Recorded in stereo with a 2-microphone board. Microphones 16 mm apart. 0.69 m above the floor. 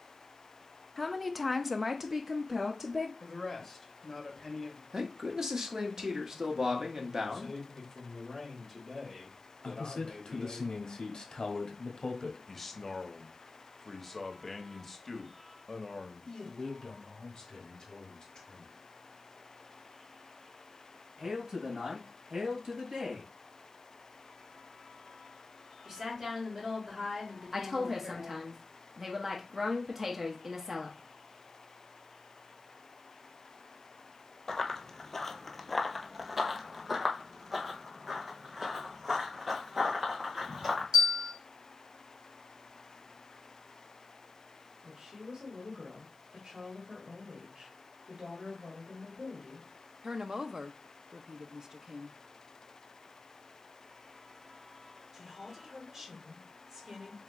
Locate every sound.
1.0 s a woman speaking: 5° left (ahead or behind), 0.7 m; by 3.1 s 25° right (ahead or behind), 0.9 m
3.2 s a man speaking: 30° left (ahead or behind), 1.2 m
4.9 s a man speaking: 45° right (ahead or behind), 1.1 m
7.3 s a man speaking: centre (ahead or behind), 2 m
9.6 s a man speaking: 65° left (ahead or behind), 1.1 m
12.5 s a man speaking: 15° left (ahead or behind), 0.8 m
16.2 s a man speaking: 55° left (ahead or behind), 2 m
21.2 s a man speaking: 60° right (ahead or behind), 2.5 m
25.9 s a woman speaking: 30° right (ahead or behind), 3 m
27.5 s a woman speaking: 15° right (ahead or behind), 0.8 m
34.5 s running footsteps: 30° left (ahead or behind), 0.9 m; by 40.8 s 30° right (ahead or behind), 3 m
40.9 s a bell: 50° right (ahead or behind), 3 m
44.8 s a woman speaking: 65° right (ahead or behind), 1.4 m
50.0 s a woman speaking: 40° right (ahead or behind), 0.6 m
55.1 s a woman speaking: 30° right (ahead or behind), 2 m